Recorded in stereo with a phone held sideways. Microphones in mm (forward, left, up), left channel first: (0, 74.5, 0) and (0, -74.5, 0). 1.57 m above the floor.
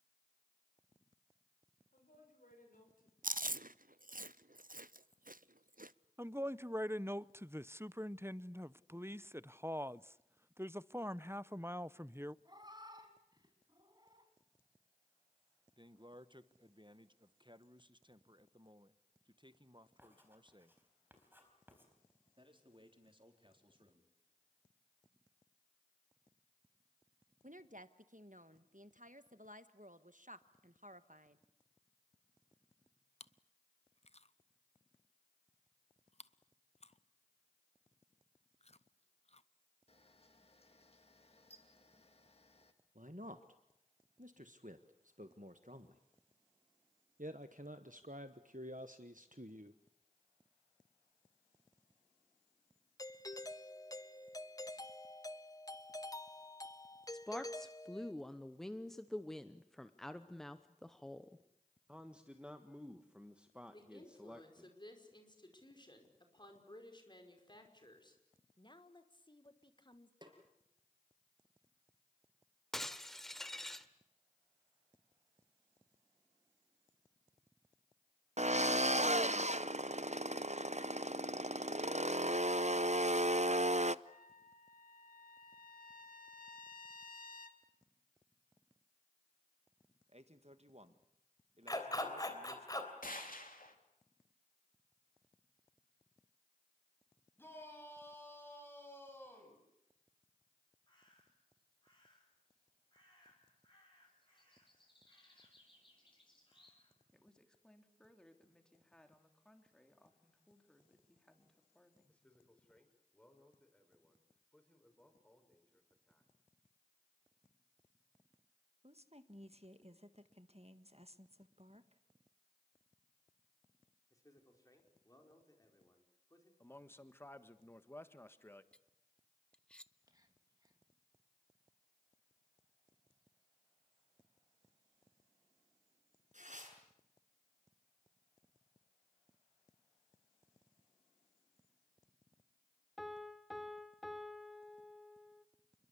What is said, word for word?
I'm going to write a note to the superintendent of police at Hawes. There's a farm half a mile from here. Danglars took advantage of Caderousse's temper at the moment to take him off towards Marseille. That is the way to Miss Oldcastle's room. When her death became known, the entire civilized world was shocked and horrified. Why not? Mister Swift spoke more strongly. Yet I cannot describe the curiosities to you. Sparks flew on the wings of the wind from out of the mouth of the hole. Hans did not move from the spot the he had selected. The influence of this institution upon British manufactures. Now let's see what becomes... eighteen thirty-one. Goal! It was explained further that Mitya had, on the contrary, often told her that he hadn't a farthing. His physical strength, well known to everyone, put him above all danger of attack. Whose magnesia is it that contains essence of bark? His physical strength, well known to everyone, put him among some tribes of northwestern Australia.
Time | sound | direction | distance
1.9 | a man speaking | 75° left (ahead or behind) | 6.5 m
3.2 | chewing | 80° right | 0.6 m
6.2 | a man speaking | 15° right (ahead or behind) | 0.5 m
12.4 | a cat meowing | 30° right (ahead or behind) | 3 m
15.8 | a man speaking | 35° right (ahead or behind) | 1.1 m
20.0 | writing | 15° right (ahead or behind) | 4.5 m
22.4 | a man speaking | 35° right (ahead or behind) | 4 m
27.4 | a woman speaking | 65° right (ahead or behind) | 1.2 m
33.2 | chewing | 50° left (ahead or behind) | 0.7 m
39.9 | a camera shutter | 45° left (ahead or behind) | 2 m
43.0 | a man speaking | 65° right (ahead or behind) | 1.4 m
47.2 | a man speaking | 70° right (ahead or behind) | 1.1 m
53.0 | a doorbell | 25° left (ahead or behind) | 0.8 m
57.1 | a woman speaking | 5° left (ahead or behind) | 0.9 m
61.9 | a man speaking | 10° right (ahead or behind) | 1.5 m
63.7 | a woman speaking | 35° left (ahead or behind) | 5 m
68.6 | a woman speaking | 35° left (ahead or behind) | 2 m
70.2 | a snare drum | 30° right (ahead or behind) | 4.5 m
72.7 | breaking glass | 5° left (ahead or behind) | 1.3 m
78.4 | a drill | 55° right (ahead or behind) | 0.6 m
84.0 | a trumpet | 70° left (ahead or behind) | 2.5 m
90.1 | a man speaking | 50° right (ahead or behind) | 1.5 m
91.7 | a dog barking | 25° left (ahead or behind) | 3.5 m
93.0 | a gunshot | 80° left | 3 m
97.4 | a shout | 15° left (ahead or behind) | 8.5 m
100.9 | a bird | 35° left (ahead or behind) | 8 m
107.1 | a woman speaking | 5° left (ahead or behind) | 3 m
112.1 | a man speaking | 10° left (ahead or behind) | 6.5 m
118.8 | a woman speaking | 50° right (ahead or behind) | 1.7 m
124.1 | a man speaking | 25° left (ahead or behind) | 5 m
126.6 | a man speaking | 15° left (ahead or behind) | 1.5 m
128.7 | cutlery clinking | 5° left (ahead or behind) | 0.7 m
130.1 | whispering | 25° right (ahead or behind) | 3 m
136.3 | tearing paper | 60° right (ahead or behind) | 7.5 m
143.0 | a piano | centre (ahead or behind) | 1.3 m